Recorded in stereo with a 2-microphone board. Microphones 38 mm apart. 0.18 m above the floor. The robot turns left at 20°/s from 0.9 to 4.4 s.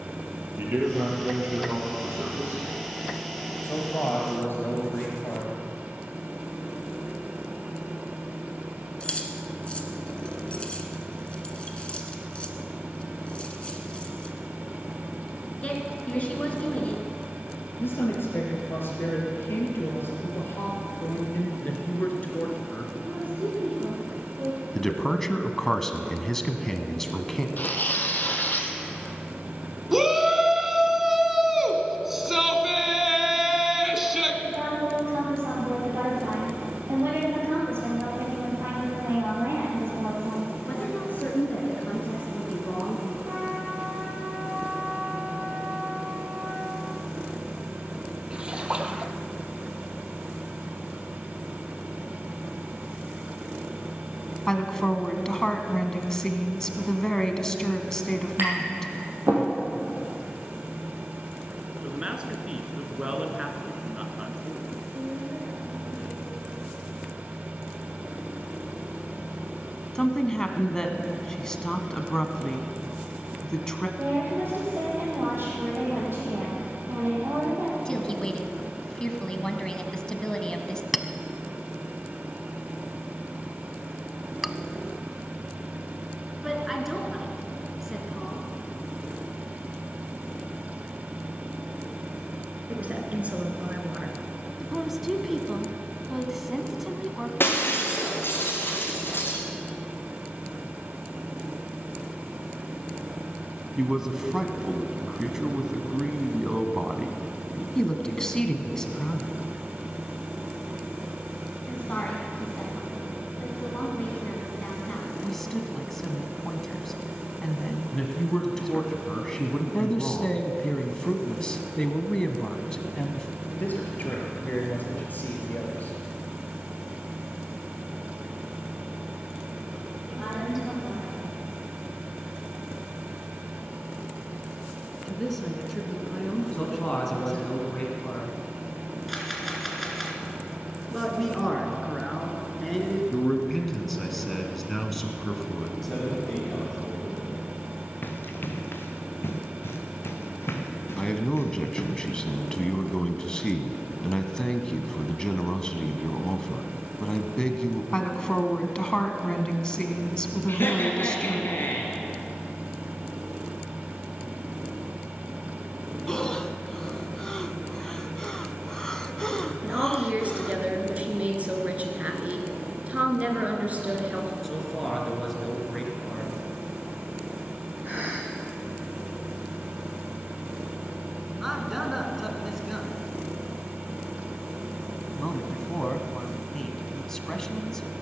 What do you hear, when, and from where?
0.6 s a man speaking: 75° right, 3.5 m; by 2.6 s 110° right, 3.5 m
3.6 s a man speaking: 55° left (ahead or behind), 4.5 m; by 5.6 s 70° left (ahead or behind), 4.5 m
9.0 s keys jangling: 30° left (ahead or behind), 1.5 m
15.6 s a woman speaking: 35° left (ahead or behind), 2.5 m
17.8 s a woman speaking: 70° left (ahead or behind), 4 m
21.6 s a man speaking: 45° left (ahead or behind), 2.5 m
22.9 s a woman speaking: 55° right (ahead or behind), 2.5 m
24.8 s a man speaking: 10° left (ahead or behind), 1.0 m
27.6 s tearing paper: 50° left (ahead or behind), 1.9 m
29.9 s a shout: 10° right (ahead or behind), 1.5 m
34.4 s a woman speaking: 70° right (ahead or behind), 4.5 m
40.6 s a woman speaking: 40° left (ahead or behind), 2.5 m
43.2 s a trumpet: 75° right (ahead or behind), 5 m
48.3 s a splash: 25° right (ahead or behind), 0.9 m
54.5 s a woman speaking: 15° left (ahead or behind), 1.2 m
58.4 s tapping: 65° right (ahead or behind), 4.5 m
61.8 s a man speaking: 25° right (ahead or behind), 1.9 m
64.9 s a woman speaking: 70° right (ahead or behind), 7 m
70.0 s a woman speaking: 15° left (ahead or behind), 1.2 m
74.0 s a woman speaking: 65° right (ahead or behind), 6 m
77.8 s a woman speaking: 20° left (ahead or behind), 1.2 m
80.9 s a clink: 5° right (ahead or behind), 0.6 m
86.4 s a woman speaking: 10° right (ahead or behind), 2.5 m
92.7 s a woman speaking: 40° right (ahead or behind), 2 m
94.6 s a woman speaking: 5° right (ahead or behind), 1.1 m
97.4 s breaking glass: 65° left (ahead or behind), 4.5 m
103.8 s a man speaking: 15° right (ahead or behind), 1.1 m
107.8 s a woman speaking: 15° left (ahead or behind), 1.3 m
111.7 s a woman speaking: 35° left (ahead or behind), 1.9 m
115.2 s a woman speaking: 10° left (ahead or behind), 1.0 m
117.9 s a man speaking: 15° left (ahead or behind), 1.1 m
119.7 s a man speaking: 20° left (ahead or behind), 1.0 m
123.5 s a man speaking: 45° left (ahead or behind), 3.5 m
130.1 s a woman speaking: 10° right (ahead or behind), 7 m
135.1 s a woman speaking: 5° left (ahead or behind), 1.6 m
136.5 s a man speaking: 30° left (ahead or behind), 1.4 m
139.1 s a camera shutter: centre (ahead or behind), 3 m
140.9 s a man speaking: 5° left (ahead or behind), 2 m
143.1 s a man speaking: 5° left (ahead or behind), 1.5 m
145.8 s a man speaking: centre (ahead or behind), 6.5 m
148.0 s running footsteps: 55° left (ahead or behind), 1.6 m; by 151.9 s 80° left, 3 m
151.0 s a man speaking: 20° left (ahead or behind), 1.0 m
157.9 s a woman speaking: 20° left (ahead or behind), 1.3 m
160.5 s laughter: 65° left (ahead or behind), 2.5 m
166.1 s breathing: 15° left (ahead or behind), 0.7 m
169.6 s a woman speaking: 40° right (ahead or behind), 2 m
174.4 s a man speaking: 5° left (ahead or behind), 2.5 m
177.8 s a cough: 55° right (ahead or behind), 4.5 m
181.4 s a man speaking: 10° right (ahead or behind), 1.9 m
185.2 s a man speaking: 15° left (ahead or behind), 1.0 m